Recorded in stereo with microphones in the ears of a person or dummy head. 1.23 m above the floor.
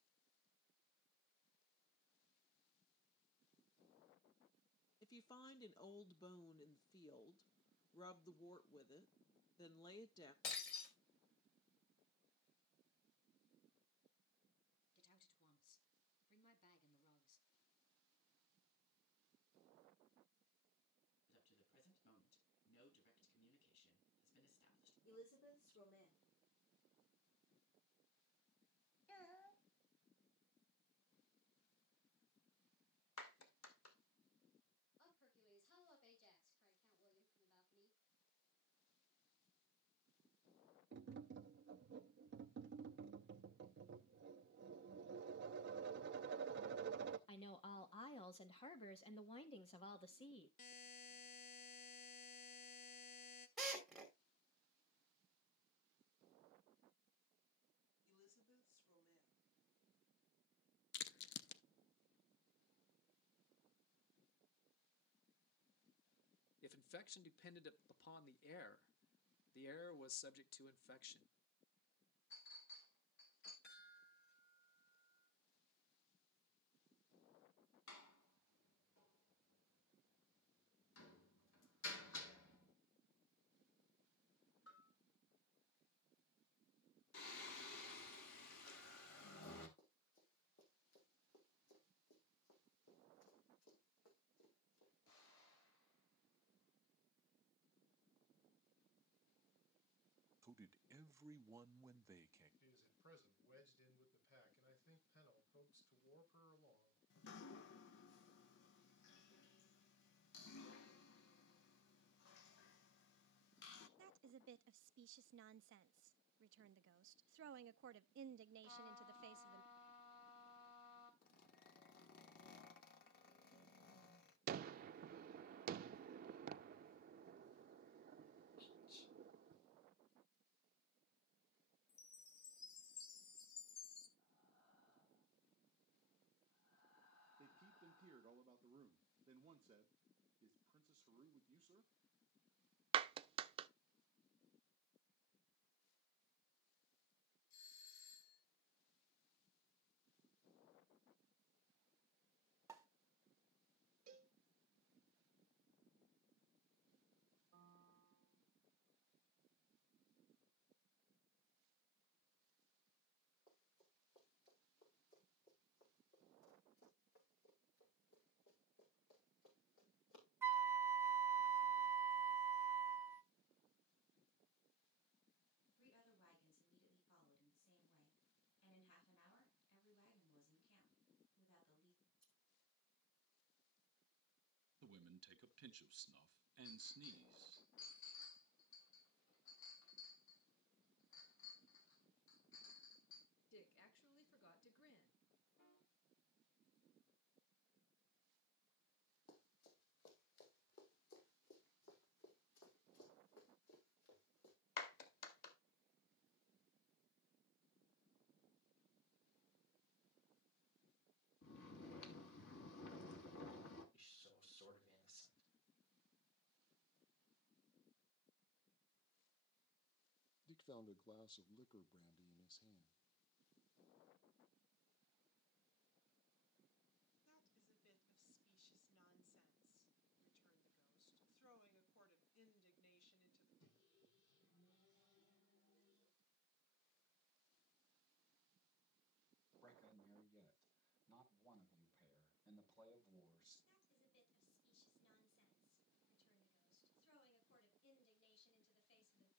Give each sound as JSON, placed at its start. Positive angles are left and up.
{"t": 5.0, "sound": "a woman speaking", "side_deg": 25, "distance_m": 0.6}
{"t": 10.4, "sound": "breaking glass", "side_deg": 85, "distance_m": 4.0}
{"t": 14.9, "sound": "a woman speaking", "side_deg": 50, "distance_m": 3.0}
{"t": 21.3, "sound": "a man speaking", "side_deg": 65, "distance_m": 7.5}
{"t": 25.1, "sound": "a woman speaking", "side_deg": 60, "distance_m": 3.0}
{"t": 29.1, "sound": "a child speaking", "side_deg": 15, "distance_m": 1.1}
{"t": 33.2, "sound": "a clap", "side_deg": 70, "distance_m": 2.0}
{"t": 35.0, "sound": "a woman speaking", "side_deg": 80, "distance_m": 5.0}
{"t": 40.9, "sound": "tapping", "side_deg": -55, "distance_m": 0.7}
{"t": 47.3, "sound": "a woman speaking", "side_deg": 25, "distance_m": 1.2}
{"t": 50.6, "sound": "a buzzer", "side_deg": 40, "distance_m": 0.8}
{"t": 53.6, "sound": "a drill", "side_deg": 0, "distance_m": 3.0}
{"t": 58.0, "sound": "a woman speaking", "side_deg": 85, "distance_m": 7.0}
{"t": 60.9, "sound": "a crack", "side_deg": 60, "distance_m": 0.7}
{"t": 66.6, "sound": "a man speaking", "side_deg": 55, "distance_m": 1.0}
{"t": 72.3, "sound": "a clink", "side_deg": 60, "distance_m": 4.5}
{"t": 73.6, "sound": "a chime", "side_deg": 65, "distance_m": 5.0}
{"t": 77.9, "sound": "a door slam", "side_deg": 70, "distance_m": 2.0}
{"t": 84.7, "sound": "a bell", "side_deg": 70, "distance_m": 4.5}
{"t": 87.1, "sound": "singing", "side_deg": 80, "distance_m": 2.5}
{"t": 89.8, "sound": "running footsteps", "side_deg": 35, "distance_m": 3.5}
{"t": 95.1, "sound": "an explosion", "side_deg": 85, "distance_m": 8.0}
{"t": 100.4, "sound": "a man speaking", "side_deg": -15, "distance_m": 0.5}
{"t": 102.6, "sound": "a man speaking", "side_deg": 50, "distance_m": 4.5}
{"t": 107.1, "sound": "dripping", "side_deg": 60, "distance_m": 0.6}
{"t": 114.0, "sound": "a woman speaking", "side_deg": -65, "distance_m": 0.6}
{"t": 118.6, "sound": "a trumpet", "side_deg": 30, "distance_m": 5.0}
{"t": 121.2, "sound": "a zipper", "side_deg": 55, "distance_m": 1.4}
{"t": 124.5, "sound": "a gunshot", "side_deg": -45, "distance_m": 0.5}
{"t": 128.6, "sound": "whispering", "side_deg": 45, "distance_m": 1.2}
{"t": 131.9, "sound": "a chime", "side_deg": 45, "distance_m": 0.9}
{"t": 134.2, "sound": "breathing", "side_deg": 80, "distance_m": 8.0}
{"t": 137.4, "sound": "a man speaking", "side_deg": -35, "distance_m": 1.5}
{"t": 142.9, "sound": "a clap", "side_deg": -25, "distance_m": 0.5}
{"t": 147.5, "sound": "a doorbell", "side_deg": 60, "distance_m": 7.5}
{"t": 152.7, "sound": "a pop", "side_deg": -20, "distance_m": 0.9}
{"t": 154.1, "sound": "a cowbell", "side_deg": -50, "distance_m": 1.2}
{"t": 157.5, "sound": "a piano", "side_deg": -75, "distance_m": 1.5}
{"t": 163.5, "sound": "running footsteps", "side_deg": 25, "distance_m": 5.5}
{"t": 170.4, "sound": "a flute", "side_deg": -20, "distance_m": 0.8}
{"t": 175.8, "sound": "a woman speaking", "side_deg": 75, "distance_m": 7.5}
{"t": 182.0, "sound": "scissors", "side_deg": 0, "distance_m": 2.0}
{"t": 184.8, "sound": "a man speaking", "side_deg": -70, "distance_m": 1.3}
{"t": 186.6, "sound": "a clink", "side_deg": 80, "distance_m": 6.5}
{"t": 193.5, "sound": "a woman speaking", "side_deg": 70, "distance_m": 1.8}
{"t": 195.6, "sound": "a piano", "side_deg": 75, "distance_m": 3.0}
{"t": 199.3, "sound": "running footsteps", "side_deg": 55, "distance_m": 4.0}
{"t": 204.8, "sound": "a clap", "side_deg": 55, "distance_m": 2.0}
{"t": 211.4, "sound": "snoring", "side_deg": 65, "distance_m": 2.5}
{"t": 213.9, "sound": "a man speaking", "side_deg": 30, "distance_m": 4.5}
{"t": 220.5, "sound": "a man speaking", "side_deg": 20, "distance_m": 0.6}
{"t": 227.3, "sound": "a woman speaking", "side_deg": 85, "distance_m": 3.0}
{"t": 233.6, "sound": "a microwave", "side_deg": 80, "distance_m": 6.5}
{"t": 239.6, "sound": "a man speaking", "side_deg": 15, "distance_m": 5.0}
{"t": 243.7, "sound": "a woman speaking", "side_deg": 70, "distance_m": 7.5}